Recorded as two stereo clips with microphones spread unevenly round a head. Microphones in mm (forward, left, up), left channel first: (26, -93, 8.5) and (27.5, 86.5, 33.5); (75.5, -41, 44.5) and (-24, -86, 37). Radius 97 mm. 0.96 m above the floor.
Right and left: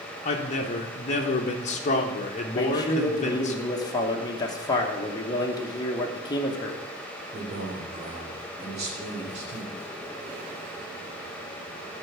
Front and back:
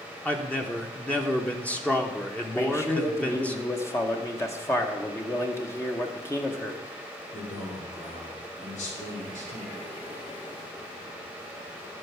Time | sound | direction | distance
0.2 | a man speaking | 55° right | 1.1 m
2.6 | a man speaking | 35° right | 1.2 m
7.3 | a man speaking | 35° left | 2.5 m